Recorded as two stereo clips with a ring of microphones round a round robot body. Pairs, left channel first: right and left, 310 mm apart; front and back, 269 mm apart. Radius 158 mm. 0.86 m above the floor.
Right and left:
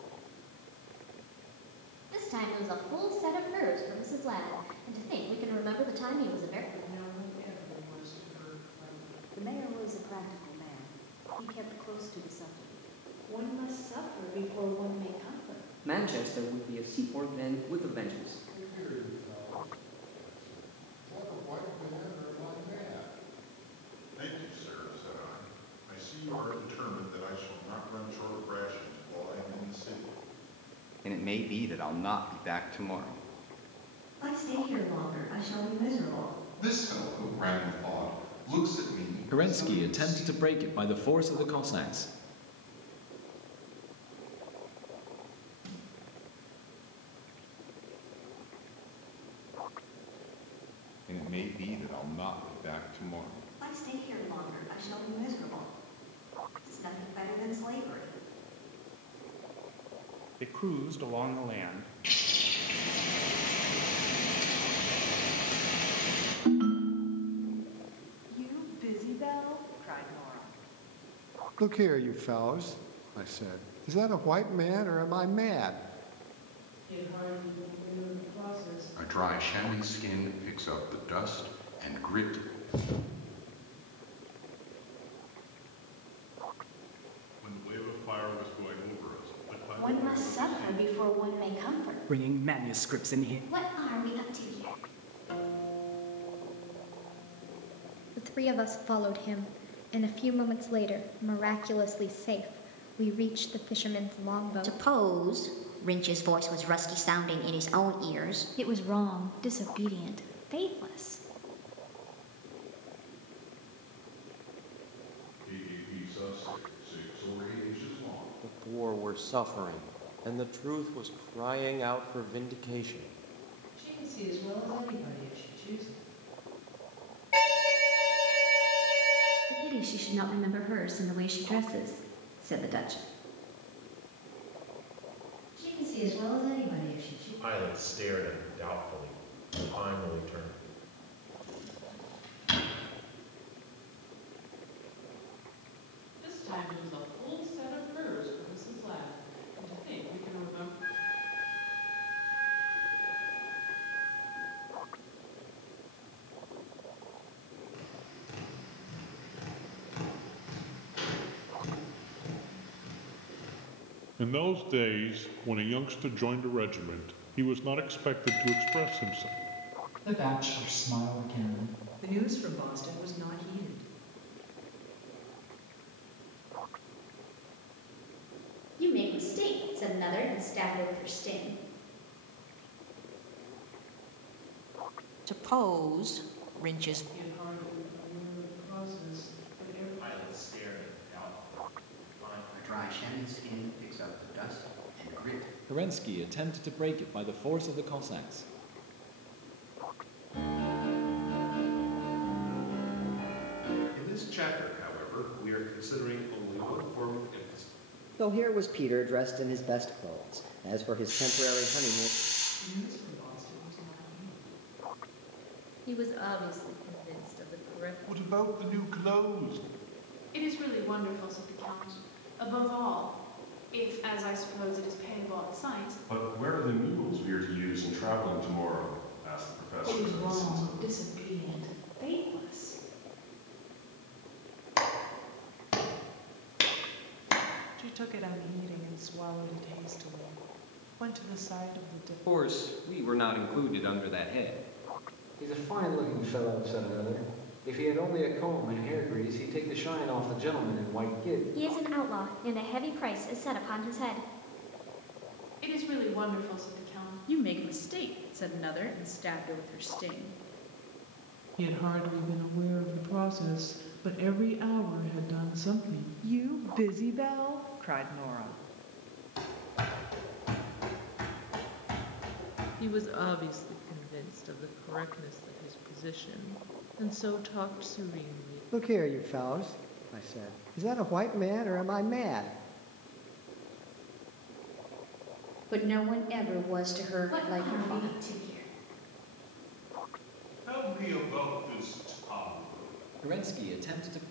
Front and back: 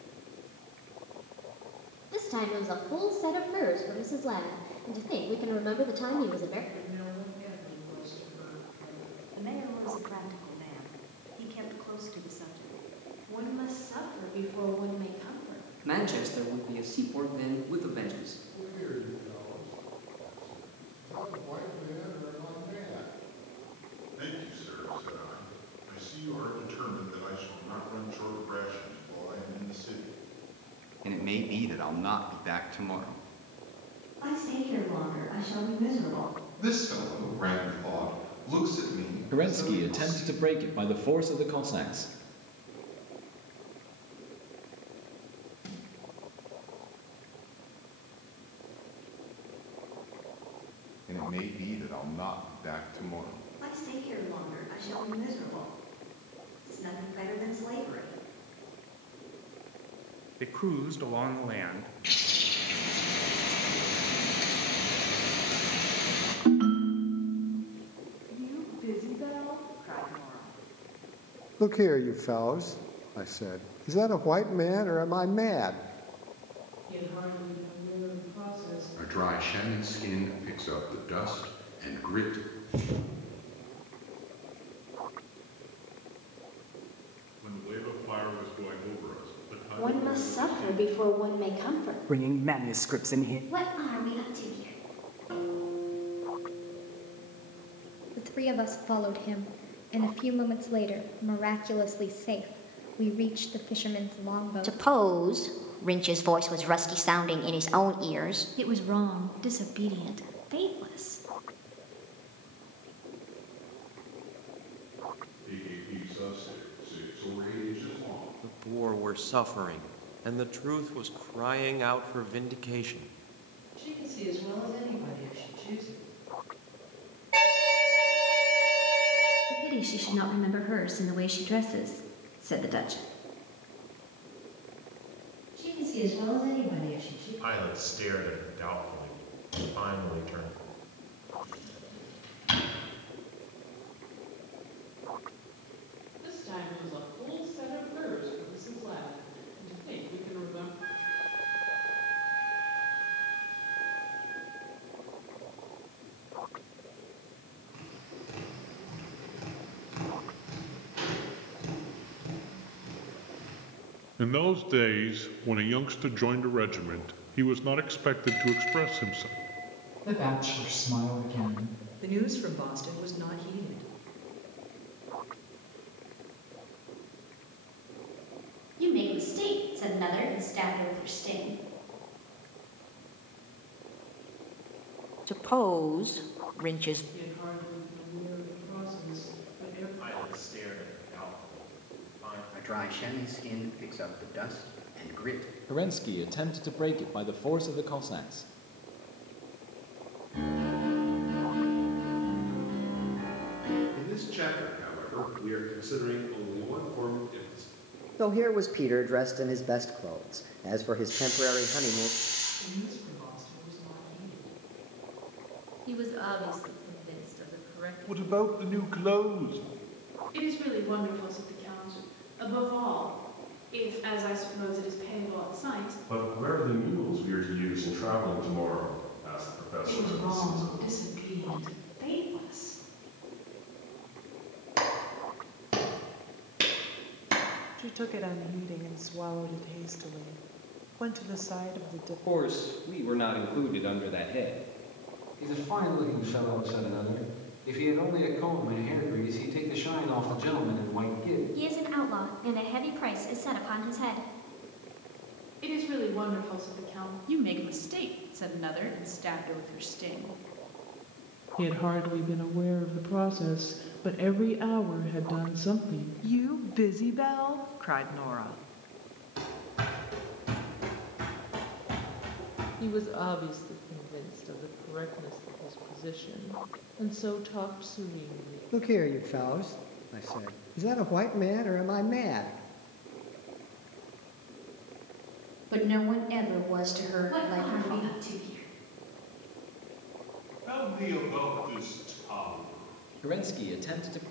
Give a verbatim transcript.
This time it was a full set of furs for Missus Ladd, and to think we can remember the time he was a very... You know what everything was to her, Elliot. The mayor was a practical man. He kept close to the subject. One must suffer before one may conquer. Manchester would be a seaport then with a vengeance. Thank you, sir, said I. I see you are determined that I shall not run short of rations while I am in the city. And it may be that I'll not be back tomorrow. If I stay here longer, I shall be miserable. This fellow, Brandon thought, looks at me. Kerensky attempted to break it by the force of the Cossacks. And it may be that I'll not be back tomorrow. If I stay here longer, I shall be miserable. It's nothing better than slavery. They cruised along the land. You busy, Belle? Cried Nora. Look here, you fellows, I said. Is that a white man or am I mad? A dry chamois skin picks up the dust and grit. When the wave of fire was going over us, one must suffer before one may comfort. Bringing manuscripts in here. What are we up to here? The three of us followed him, and a few moments later, miraculously safe, we reached the fisherman's longboat. Suppose, Wrench's voice was rusty sounding in his own ears. It was wrong, disobedient, faithless. The poor were suffering, and the truth was crying out for vindication. She can see as well as anybody if she chooses. A pity she should not remember hers in the way she dresses, said the Dutch. She can see as well as anybody if she chooses. Pilate stared at her doubtfully, finally turned. This time it was a full set of furs for Missus Ladd, and to think we can remember. In those days, when a youngster joined a regiment, he was not expected to express himself. The bachelor smiled again. The news from Boston was not heeded. You make a mistake, said another, and stabbed her with her sting. Suppose, Wrench's... Dry chamois skin picks up the dust and grit. Kerensky attempted to break it by the force of the Cossacks. In this chapter, however, we are considering only one form of intimacy. So here was Peter dressed in his best clothes. As for his temporary honeymoon... He was obviously convinced of the correct... What about the new clothes? It is really wonderful, said the Count. Above all, if, as I suppose, it is payable at sight. But where are the mules we are to use in traveling tomorrow? Asked the professor. It is wrong, disobedient, faithless. She took it unheeding and swallowed it hastily. Went to the side of the door. Of course, we were not included under that head. He's a fine-looking fellow, said another. If he had only a comb and hair grease, he'd take the shine off the gentleman in white gib. He is an outlaw, and a heavy price is set upon his head. It is really wonderful, said the Count. You make a mistake, said another, and stabbed her with her sting. He had hardly been aware of the process, but every hour had done something. You busy, Belle? Cried Nora. He was obviously convinced of the correctness of his position, and so talked serenely. Look here, you fellows, I said. Is that a white man or am I mad? But no one ever was to her what like her feet to here. Tell me about this tower. Kerensky attempted to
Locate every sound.
2.1 s a woman speaking: 75° left, 1.7 m
6.7 s a woman speaking: 125° right, 6 m
9.4 s a woman speaking: 170° right, 1.6 m
13.3 s a woman speaking: 175° left, 2 m
15.8 s a man speaking: 175° left, 1.7 m
18.5 s a man speaking: 100° right, 5.5 m
24.2 s a man speaking: 135° right, 3.5 m
31.0 s a man speaking: 175° right, 1.1 m
34.2 s a woman speaking: 135° right, 5 m
36.6 s a man speaking: 100° right, 5 m
39.3 s a man speaking: 125° right, 0.9 m
45.6 s a snare drum: 50° left, 2 m
51.1 s a man speaking: 55° right, 1.0 m
53.6 s a woman speaking: 60° right, 3 m
60.4 s a man speaking: 155° left, 0.8 m
62.0 s a bird: 35° right, 1.2 m
66.5 s a ringtone: 140° left, 0.6 m
68.3 s a woman speaking: 80° right, 1.7 m
71.6 s a man speaking: 75° left, 0.6 m
76.9 s a woman speaking: 105° right, 6 m
79.0 s a man speaking: 60° right, 1.7 m
82.7 s a thud: 150° right, 0.5 m
87.4 s a man speaking: 120° right, 1.9 m
89.8 s a woman speaking: 70° left, 2.5 m
92.1 s a man speaking: 105° left, 0.5 m
93.5 s a woman speaking: 85° right, 2.5 m
95.3 s a guitar: 100° right, 2 m
98.2 s a woman speaking: 45° right, 0.7 m
104.6 s a woman speaking: 95° left, 0.8 m
108.6 s a woman speaking: 175° right, 0.9 m
115.5 s a man speaking: 135° right, 2.5 m
118.4 s a man speaking: 165° left, 0.7 m
123.8 s a woman speaking: 160° right, 5 m
127.3 s an alarm: 105° right, 5.5 m
129.5 s a woman speaking: 35° left, 0.9 m
135.6 s a woman speaking: 150° right, 6.5 m
137.4 s a man speaking: 175° left, 2 m
139.5 s a drawer: 35° right, 4.5 m
146.2 s a woman speaking: 100° right, 3.5 m
150.8 s a flute: 130° right, 4 m
157.7 s tapping: 140° right, 2.5 m
164.2 s a man speaking: 150° left, 0.5 m
168.3 s a bell: 55° right, 1.0 m
170.1 s a woman speaking: 80° right, 4.5 m
172.0 s a woman speaking: 140° left, 1.8 m
178.8 s a woman speaking: 155° right, 3 m
185.3 s a woman speaking: 85° left, 0.7 m
187.1 s a woman speaking: 55° right, 4 m
190.0 s a man speaking: 90° right, 4.5 m
192.5 s a man speaking: 60° left, 2 m
195.7 s a man speaking: 55° left, 0.7 m
200.3 s a piano: 155° right, 6.5 m
203.9 s a man speaking: 115° right, 3 m
208.2 s a man speaking: 120° left, 0.6 m
211.1 s a hiss: 75° right, 2.5 m
212.6 s a woman speaking: 150° right, 5.5 m
215.9 s a woman speaking: 145° right, 1.4 m
218.1 s a man speaking: 95° left, 1.2 m
220.3 s a woman speaking: 125° right, 2 m
226.1 s a man speaking: 100° right, 4.5 m
229.8 s a woman speaking: 15° right, 3 m
234.8 s a clap: 115° right, 2.0 m
237.8 s a woman speaking: 100° left, 1.4 m
242.3 s a man speaking: 60° right, 1.1 m
245.4 s a man speaking: 5° right, 2.5 m
251.6 s a woman speaking: 175° right, 1.4 m
255.6 s a woman speaking: 95° right, 2.5 m
257.3 s a woman speaking: 145° right, 1.1 m
261.6 s a woman speaking: 85° left, 1.0 m
266.2 s a woman speaking: 30° left, 0.7 m
269.4 s running footsteps: 130° right, 2 m; by 272.7 s 105° right, 3.5 m
272.8 s a woman speaking: 65° right, 0.7 m
278.7 s a man speaking: 5° left, 0.5 m
285.7 s a woman speaking: straight behind, 1.9 m
287.3 s a woman speaking: 130° right, 5.5 m
290.7 s a man speaking: 40° right, 4 m
293.2 s a man speaking: 35° left, 1.6 m